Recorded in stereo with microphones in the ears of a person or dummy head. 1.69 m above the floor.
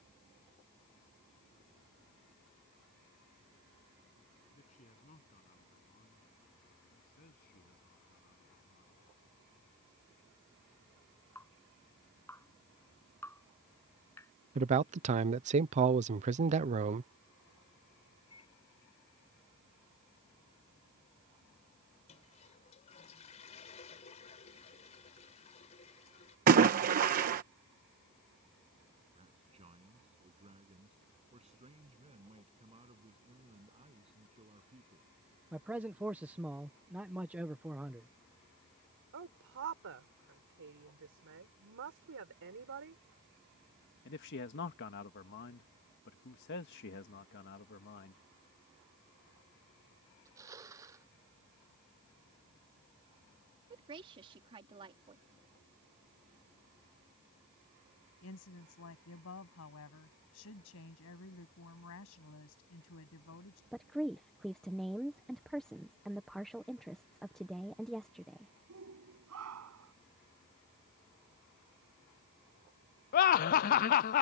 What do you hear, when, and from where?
4.5 s a man speaking: 40° left (ahead or behind); by 9.1 s 60° left (ahead or behind)
11.3 s dripping: 10° left (ahead or behind)
14.6 s a man speaking: 40° right (ahead or behind)
18.3 s a microwave: 30° left (ahead or behind)
22.1 s a toilet flushing: 35° left (ahead or behind)
26.5 s a splash: 45° right (ahead or behind)
29.1 s a man speaking: 30° right (ahead or behind)
35.5 s a man speaking: 5° right (ahead or behind)
39.1 s a woman speaking: 75° right (ahead or behind)
44.0 s a man speaking: 55° left (ahead or behind)
50.2 s crushing: 20° right (ahead or behind)
53.7 s a woman speaking: 30° right (ahead or behind)
58.2 s a woman speaking: 75° left (ahead or behind)
63.7 s a woman speaking: centre (ahead or behind)
68.7 s a shout: 90° right
73.1 s laughter: 45° left (ahead or behind)